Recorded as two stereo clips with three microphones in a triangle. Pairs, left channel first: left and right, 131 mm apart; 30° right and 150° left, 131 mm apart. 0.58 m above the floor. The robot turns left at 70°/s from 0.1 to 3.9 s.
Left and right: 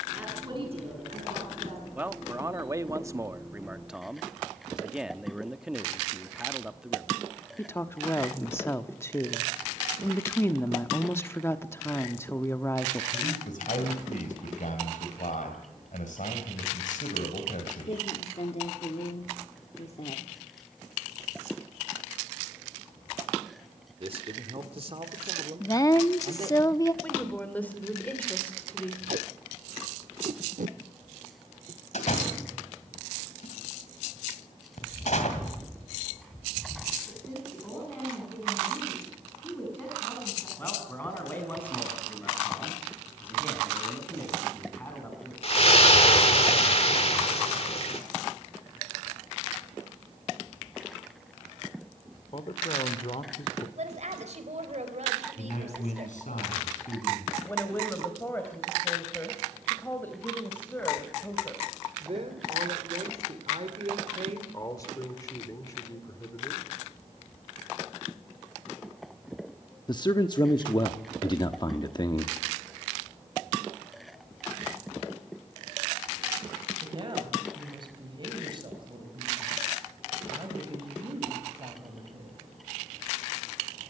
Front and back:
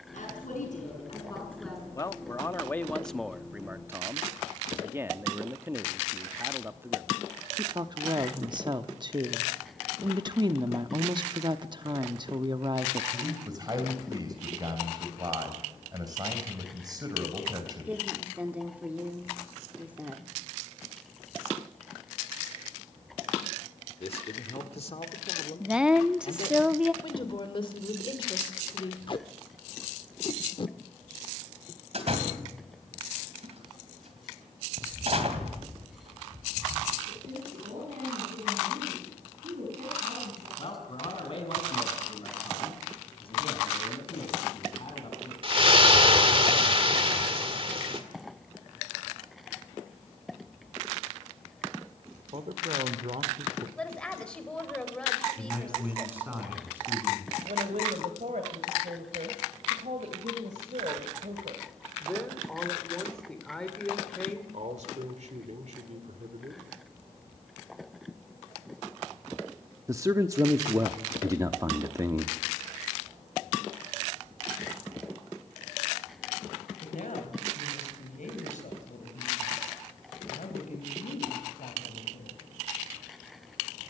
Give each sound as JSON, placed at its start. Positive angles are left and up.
{"t": 0.1, "sound": "a woman speaking", "azimuth_deg": -10, "distance_m": 6.5}
{"t": 1.9, "sound": "a man speaking", "azimuth_deg": -30, "distance_m": 0.7}
{"t": 7.6, "sound": "a woman speaking", "azimuth_deg": 145, "distance_m": 0.9}
{"t": 13.1, "sound": "a man speaking", "azimuth_deg": 90, "distance_m": 3.0}
{"t": 17.7, "sound": "a woman speaking", "azimuth_deg": 75, "distance_m": 1.3}
{"t": 24.0, "sound": "a man speaking", "azimuth_deg": -55, "distance_m": 1.6}
{"t": 25.6, "sound": "a woman speaking", "azimuth_deg": 75, "distance_m": 0.6}
{"t": 27.0, "sound": "a woman speaking", "azimuth_deg": 15, "distance_m": 2.5}
{"t": 29.1, "sound": "tape being pulled", "azimuth_deg": -80, "distance_m": 0.7}
{"t": 31.9, "sound": "a door slam", "azimuth_deg": 115, "distance_m": 2.5}
{"t": 37.1, "sound": "a woman speaking", "azimuth_deg": 170, "distance_m": 6.5}
{"t": 40.6, "sound": "a man speaking", "azimuth_deg": 15, "distance_m": 5.5}
{"t": 45.4, "sound": "a splash", "azimuth_deg": 115, "distance_m": 2.0}
{"t": 52.3, "sound": "a man speaking", "azimuth_deg": 125, "distance_m": 1.4}
{"t": 53.8, "sound": "a woman speaking", "azimuth_deg": -110, "distance_m": 3.0}
{"t": 55.4, "sound": "a man speaking", "azimuth_deg": 75, "distance_m": 5.5}
{"t": 57.5, "sound": "a woman speaking", "azimuth_deg": 165, "distance_m": 2.5}
{"t": 62.0, "sound": "a woman speaking", "azimuth_deg": -115, "distance_m": 2.0}
{"t": 64.5, "sound": "a man speaking", "azimuth_deg": 150, "distance_m": 2.0}
{"t": 69.9, "sound": "a man speaking", "azimuth_deg": 105, "distance_m": 0.8}
{"t": 76.8, "sound": "a woman speaking", "azimuth_deg": -40, "distance_m": 4.5}